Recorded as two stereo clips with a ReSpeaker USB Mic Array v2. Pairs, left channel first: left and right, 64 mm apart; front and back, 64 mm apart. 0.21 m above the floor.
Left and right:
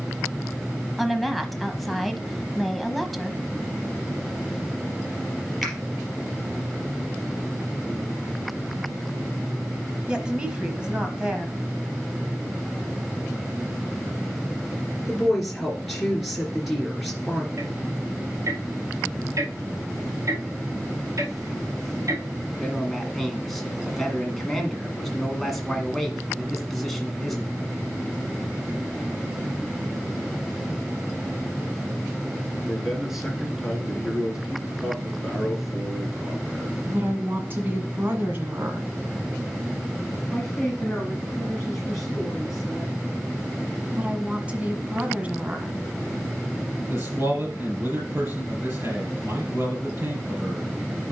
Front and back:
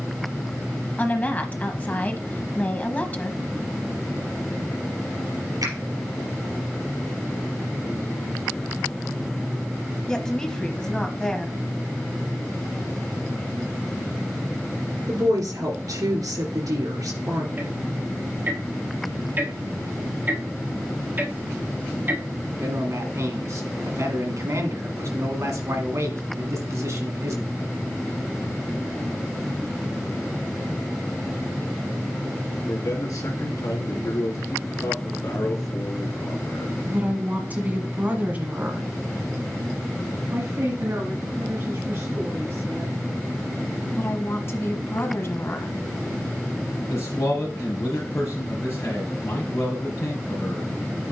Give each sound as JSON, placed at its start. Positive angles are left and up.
{"t": 1.0, "sound": "a woman speaking", "azimuth_deg": 0, "distance_m": 1.0}
{"t": 5.6, "sound": "a finger snap", "azimuth_deg": -175, "distance_m": 4.0}
{"t": 10.1, "sound": "a woman speaking", "azimuth_deg": -55, "distance_m": 1.2}
{"t": 15.1, "sound": "a woman speaking", "azimuth_deg": 180, "distance_m": 3.0}
{"t": 17.6, "sound": "ticking", "azimuth_deg": -120, "distance_m": 1.5}
{"t": 22.6, "sound": "a man speaking", "azimuth_deg": 175, "distance_m": 2.0}
{"t": 32.7, "sound": "a man speaking", "azimuth_deg": -5, "distance_m": 2.5}
{"t": 36.9, "sound": "a woman speaking", "azimuth_deg": -130, "distance_m": 1.8}
{"t": 40.3, "sound": "a woman speaking", "azimuth_deg": 175, "distance_m": 1.7}
{"t": 43.9, "sound": "a woman speaking", "azimuth_deg": -30, "distance_m": 1.4}
{"t": 46.9, "sound": "a man speaking", "azimuth_deg": -50, "distance_m": 3.5}